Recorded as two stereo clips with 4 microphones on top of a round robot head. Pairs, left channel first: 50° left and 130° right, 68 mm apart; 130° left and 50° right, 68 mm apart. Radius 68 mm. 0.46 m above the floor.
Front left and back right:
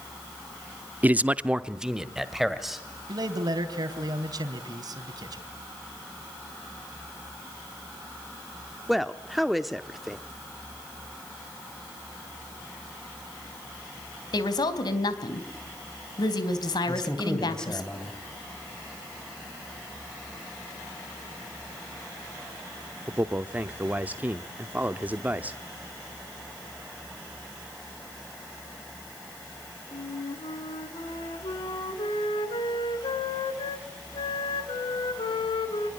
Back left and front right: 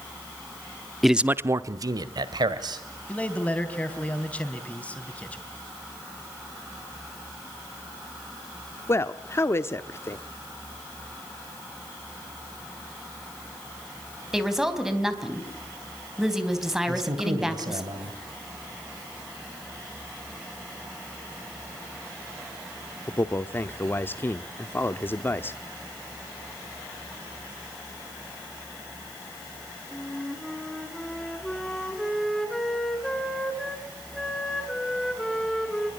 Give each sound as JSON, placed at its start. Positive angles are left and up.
{"t": 1.0, "sound": "a man speaking", "azimuth_deg": -140, "distance_m": 0.8}
{"t": 3.1, "sound": "a man speaking", "azimuth_deg": -155, "distance_m": 3.5}
{"t": 8.9, "sound": "a woman speaking", "azimuth_deg": 140, "distance_m": 0.9}
{"t": 14.3, "sound": "a woman speaking", "azimuth_deg": 35, "distance_m": 3.5}
{"t": 16.9, "sound": "a man speaking", "azimuth_deg": -30, "distance_m": 3.0}
{"t": 23.1, "sound": "a man speaking", "azimuth_deg": 175, "distance_m": 0.9}
{"t": 29.9, "sound": "a flute", "azimuth_deg": 50, "distance_m": 3.0}